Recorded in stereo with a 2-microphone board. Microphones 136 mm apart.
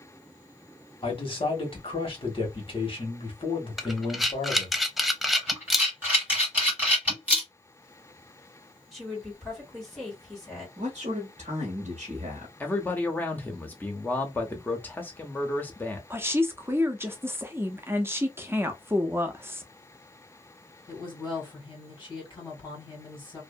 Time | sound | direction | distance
1.0 | a man speaking | 40° left (ahead or behind) | 1.4 m
3.8 | breathing | centre (ahead or behind) | 0.5 m
5.4 | breathing | 10° right (ahead or behind) | 1.7 m
8.9 | a woman speaking | centre (ahead or behind) | 1.9 m
10.8 | a man speaking | 55° right (ahead or behind) | 0.9 m
12.6 | a man speaking | 15° left (ahead or behind) | 0.6 m
16.1 | a woman speaking | 15° right (ahead or behind) | 0.5 m
20.9 | a woman speaking | 35° left (ahead or behind) | 1.7 m